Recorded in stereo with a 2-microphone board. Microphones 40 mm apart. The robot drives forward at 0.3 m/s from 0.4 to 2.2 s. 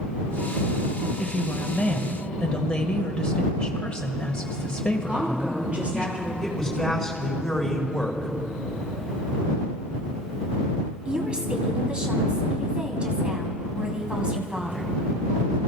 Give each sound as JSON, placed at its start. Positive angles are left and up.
{"t": 1.2, "sound": "a woman speaking", "side_deg": 20, "distance_m": 1.0}
{"t": 5.0, "sound": "a woman speaking", "side_deg": -35, "distance_m": 5.5}
{"t": 6.4, "sound": "a man speaking", "side_deg": 5, "distance_m": 3.5}
{"t": 11.1, "sound": "a woman speaking", "side_deg": -25, "distance_m": 1.7}